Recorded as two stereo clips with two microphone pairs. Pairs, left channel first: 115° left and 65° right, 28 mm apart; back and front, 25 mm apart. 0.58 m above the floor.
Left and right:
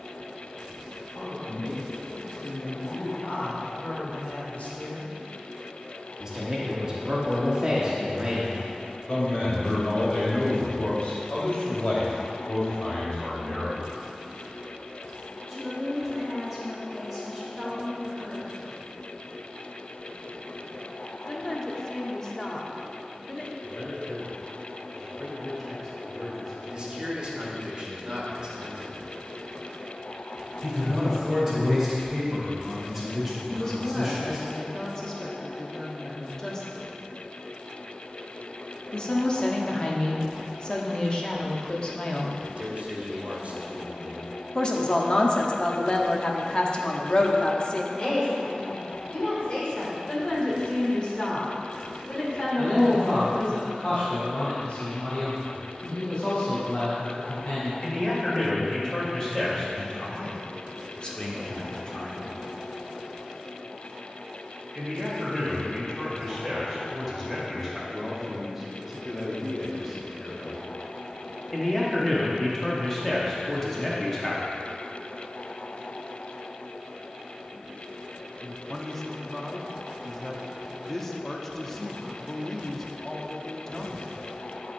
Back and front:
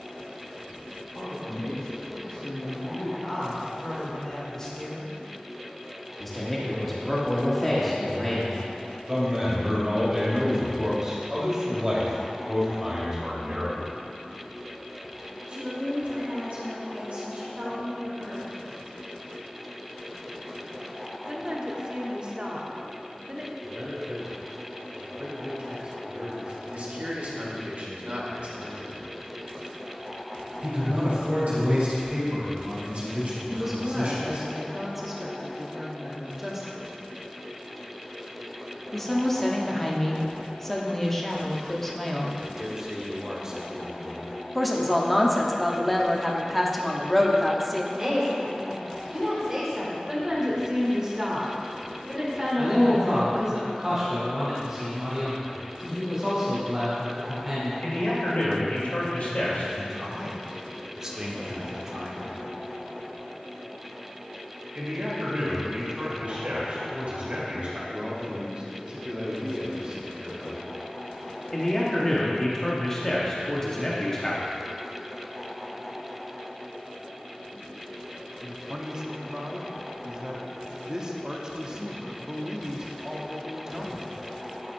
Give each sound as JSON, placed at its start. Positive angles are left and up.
{"t": 1.1, "sound": "a man speaking", "azimuth_deg": 130, "distance_m": 2.0}
{"t": 3.2, "sound": "a man speaking", "azimuth_deg": 120, "distance_m": 1.7}
{"t": 6.2, "sound": "a man speaking", "azimuth_deg": -105, "distance_m": 1.2}
{"t": 9.1, "sound": "a man speaking", "azimuth_deg": 70, "distance_m": 2.5}
{"t": 15.5, "sound": "a woman speaking", "azimuth_deg": 15, "distance_m": 2.5}
{"t": 21.3, "sound": "a woman speaking", "azimuth_deg": 50, "distance_m": 0.9}
{"t": 23.6, "sound": "a man speaking", "azimuth_deg": 40, "distance_m": 2.0}
{"t": 26.7, "sound": "a man speaking", "azimuth_deg": -10, "distance_m": 1.6}
{"t": 30.6, "sound": "a man speaking", "azimuth_deg": 20, "distance_m": 3.0}
{"t": 33.5, "sound": "a woman speaking", "azimuth_deg": 75, "distance_m": 1.2}
{"t": 38.9, "sound": "a woman speaking", "azimuth_deg": 120, "distance_m": 0.9}
{"t": 42.4, "sound": "a man speaking", "azimuth_deg": -65, "distance_m": 1.2}
{"t": 44.5, "sound": "a woman speaking", "azimuth_deg": 100, "distance_m": 0.8}
{"t": 47.9, "sound": "a woman speaking", "azimuth_deg": 70, "distance_m": 2.5}
{"t": 50.1, "sound": "a woman speaking", "azimuth_deg": 70, "distance_m": 1.8}
{"t": 52.6, "sound": "a man speaking", "azimuth_deg": 70, "distance_m": 1.8}
{"t": 57.8, "sound": "a man speaking", "azimuth_deg": 180, "distance_m": 2.5}
{"t": 59.8, "sound": "a man speaking", "azimuth_deg": 70, "distance_m": 1.1}
{"t": 64.8, "sound": "a man speaking", "azimuth_deg": 30, "distance_m": 3.0}
{"t": 67.9, "sound": "a man speaking", "azimuth_deg": 10, "distance_m": 1.3}
{"t": 71.5, "sound": "a man speaking", "azimuth_deg": -175, "distance_m": 0.8}
{"t": 78.4, "sound": "a man speaking", "azimuth_deg": 40, "distance_m": 0.7}